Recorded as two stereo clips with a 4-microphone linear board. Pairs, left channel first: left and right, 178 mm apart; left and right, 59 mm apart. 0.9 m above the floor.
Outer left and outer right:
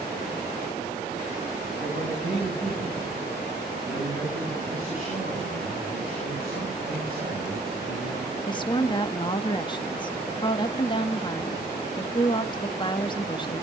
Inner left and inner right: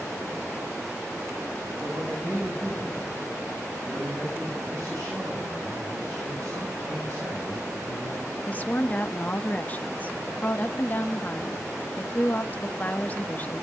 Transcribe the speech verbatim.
They swarmed out in all directions, crawled up and down the hive. They flew off to the flowers and bushes,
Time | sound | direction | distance
1.8 | a man speaking | 55° right (ahead or behind) | 8.5 m
8.5 | a woman speaking | 25° left (ahead or behind) | 1.6 m